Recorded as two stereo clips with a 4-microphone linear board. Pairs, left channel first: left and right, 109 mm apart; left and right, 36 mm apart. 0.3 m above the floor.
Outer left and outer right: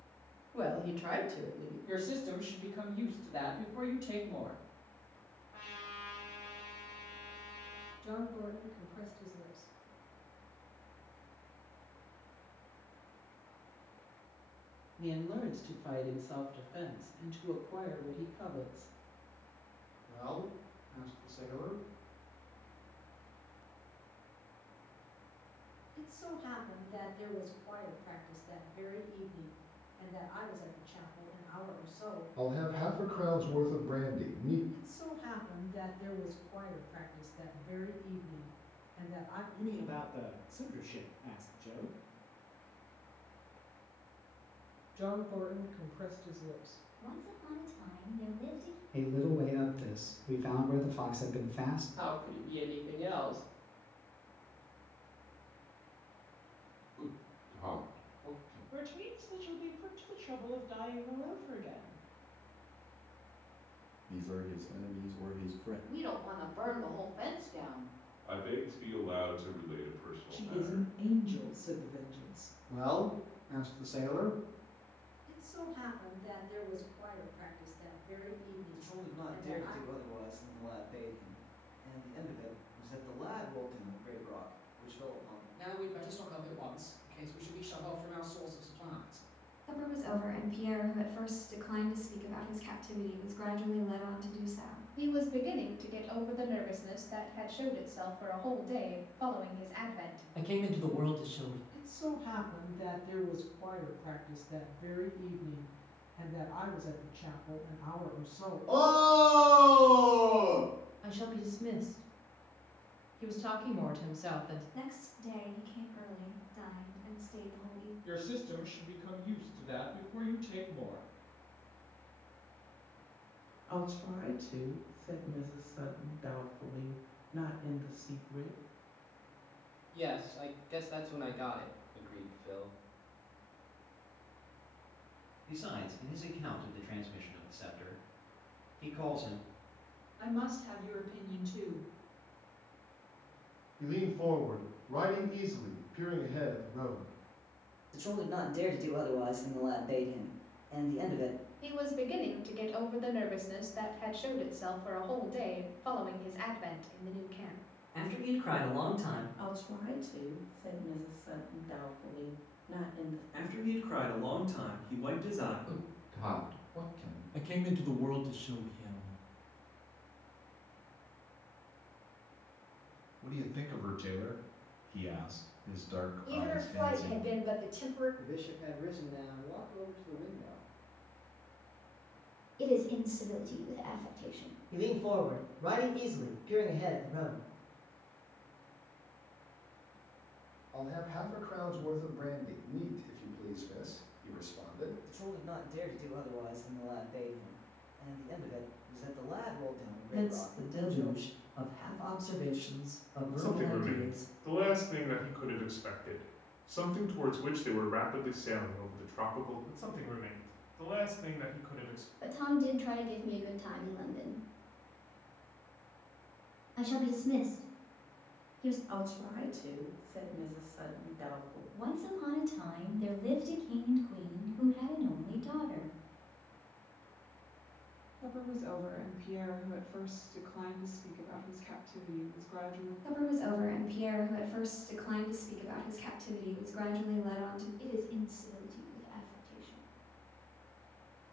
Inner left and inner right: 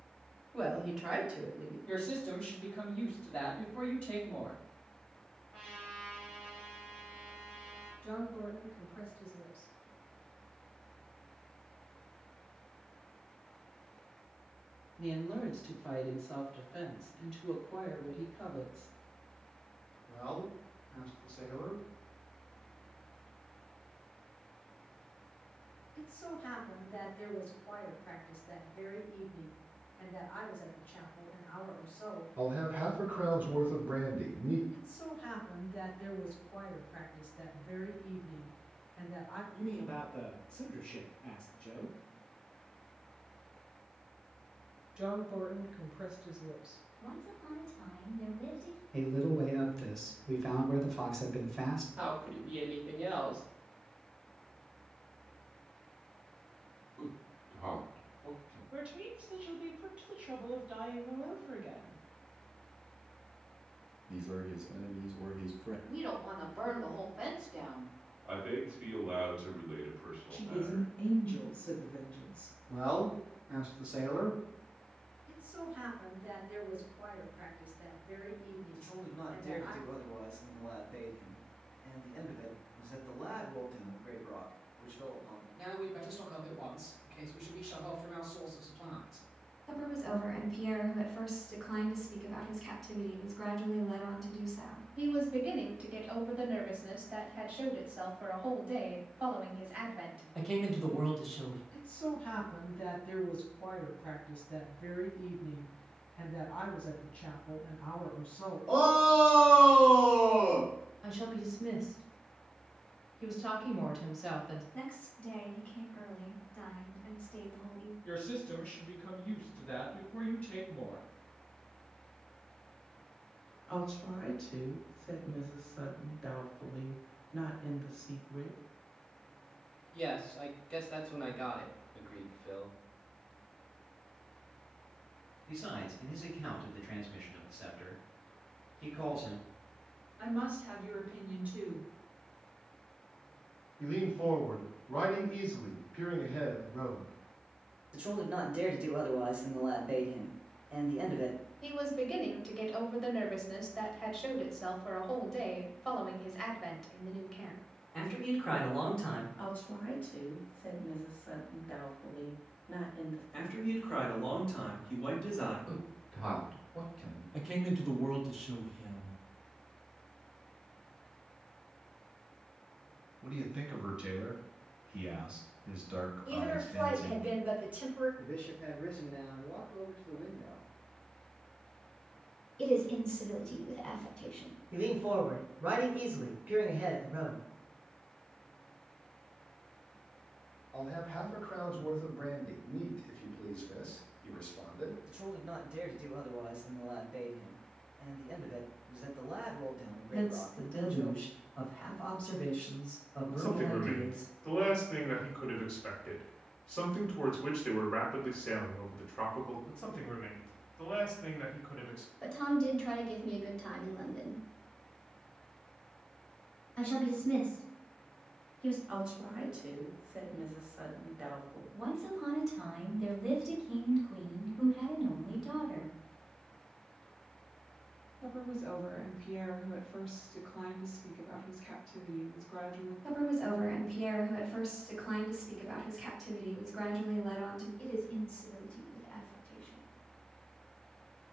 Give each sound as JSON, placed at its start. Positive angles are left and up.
{"t": 0.5, "sound": "a woman speaking", "side_deg": 20, "distance_m": 1.0}
{"t": 1.9, "sound": "a woman speaking", "side_deg": 35, "distance_m": 1.7}
{"t": 5.5, "sound": "a trumpet", "side_deg": 20, "distance_m": 1.8}
{"t": 8.0, "sound": "a woman speaking", "side_deg": 50, "distance_m": 1.8}
{"t": 15.0, "sound": "a woman speaking", "side_deg": 15, "distance_m": 1.8}
{"t": 20.1, "sound": "a man speaking", "side_deg": 35, "distance_m": 1.2}
{"t": 25.9, "sound": "a woman speaking", "side_deg": 50, "distance_m": 1.6}
{"t": 32.4, "sound": "a man speaking", "side_deg": -50, "distance_m": 1.3}
{"t": 34.7, "sound": "a woman speaking", "side_deg": 40, "distance_m": 1.9}
{"t": 39.5, "sound": "a man speaking", "side_deg": 30, "distance_m": 1.5}
{"t": 45.0, "sound": "a woman speaking", "side_deg": -20, "distance_m": 0.9}
{"t": 47.0, "sound": "a woman speaking", "side_deg": 25, "distance_m": 1.1}
{"t": 48.9, "sound": "a man speaking", "side_deg": 15, "distance_m": 1.0}
{"t": 52.0, "sound": "a woman speaking", "side_deg": -35, "distance_m": 1.1}
{"t": 57.0, "sound": "a man speaking", "side_deg": 35, "distance_m": 1.8}
{"t": 58.7, "sound": "a woman speaking", "side_deg": -30, "distance_m": 1.3}
{"t": 64.1, "sound": "a man speaking", "side_deg": -20, "distance_m": 0.9}
{"t": 65.9, "sound": "a woman speaking", "side_deg": -20, "distance_m": 1.3}
{"t": 68.2, "sound": "a man speaking", "side_deg": -20, "distance_m": 1.3}
{"t": 70.3, "sound": "a woman speaking", "side_deg": 35, "distance_m": 1.2}
{"t": 72.7, "sound": "a man speaking", "side_deg": -25, "distance_m": 1.7}
{"t": 75.3, "sound": "a woman speaking", "side_deg": -40, "distance_m": 1.5}
{"t": 78.7, "sound": "a man speaking", "side_deg": 40, "distance_m": 1.9}
{"t": 85.6, "sound": "a man speaking", "side_deg": 0, "distance_m": 1.8}
{"t": 89.7, "sound": "a woman speaking", "side_deg": 5, "distance_m": 1.2}
{"t": 95.0, "sound": "a woman speaking", "side_deg": -35, "distance_m": 1.4}
{"t": 100.3, "sound": "a man speaking", "side_deg": 10, "distance_m": 1.0}
{"t": 101.7, "sound": "a woman speaking", "side_deg": 35, "distance_m": 1.6}
{"t": 108.7, "sound": "a shout", "side_deg": -10, "distance_m": 1.3}
{"t": 111.0, "sound": "a woman speaking", "side_deg": -5, "distance_m": 0.9}
{"t": 114.7, "sound": "a woman speaking", "side_deg": 45, "distance_m": 1.1}
{"t": 118.0, "sound": "a woman speaking", "side_deg": 40, "distance_m": 1.8}
{"t": 123.7, "sound": "a woman speaking", "side_deg": 15, "distance_m": 1.5}
{"t": 129.9, "sound": "a man speaking", "side_deg": 25, "distance_m": 1.1}
{"t": 135.5, "sound": "a man speaking", "side_deg": 0, "distance_m": 1.5}
{"t": 140.2, "sound": "a woman speaking", "side_deg": -40, "distance_m": 1.6}
{"t": 143.8, "sound": "a man speaking", "side_deg": 40, "distance_m": 1.7}
{"t": 147.9, "sound": "a man speaking", "side_deg": -30, "distance_m": 1.0}
{"t": 151.6, "sound": "a woman speaking", "side_deg": 10, "distance_m": 0.9}
{"t": 157.9, "sound": "a man speaking", "side_deg": 25, "distance_m": 1.4}
{"t": 159.4, "sound": "a woman speaking", "side_deg": 45, "distance_m": 1.4}
{"t": 163.3, "sound": "a man speaking", "side_deg": 30, "distance_m": 1.4}
{"t": 165.7, "sound": "a man speaking", "side_deg": 5, "distance_m": 1.8}
{"t": 167.3, "sound": "a man speaking", "side_deg": 0, "distance_m": 0.9}
{"t": 173.2, "sound": "a man speaking", "side_deg": -25, "distance_m": 1.0}
{"t": 176.2, "sound": "a woman speaking", "side_deg": -35, "distance_m": 1.8}
{"t": 178.2, "sound": "a man speaking", "side_deg": 30, "distance_m": 1.5}
{"t": 182.6, "sound": "a woman speaking", "side_deg": 30, "distance_m": 1.4}
{"t": 184.7, "sound": "a man speaking", "side_deg": -50, "distance_m": 1.4}
{"t": 190.7, "sound": "a man speaking", "side_deg": 30, "distance_m": 1.1}
{"t": 195.1, "sound": "a man speaking", "side_deg": -25, "distance_m": 0.9}
{"t": 200.1, "sound": "a man speaking", "side_deg": 30, "distance_m": 1.3}
{"t": 203.3, "sound": "a man speaking", "side_deg": 30, "distance_m": 1.0}
{"t": 209.7, "sound": "a man speaking", "side_deg": 25, "distance_m": 1.2}
{"t": 212.2, "sound": "a woman speaking", "side_deg": 20, "distance_m": 0.9}
{"t": 216.8, "sound": "a woman speaking", "side_deg": 35, "distance_m": 1.3}
{"t": 218.9, "sound": "a woman speaking", "side_deg": -25, "distance_m": 1.1}
{"t": 221.7, "sound": "a woman speaking", "side_deg": 0, "distance_m": 1.1}
{"t": 228.2, "sound": "a woman speaking", "side_deg": 10, "distance_m": 1.7}
{"t": 233.0, "sound": "a woman speaking", "side_deg": 5, "distance_m": 2.0}
{"t": 237.8, "sound": "a woman speaking", "side_deg": 45, "distance_m": 1.5}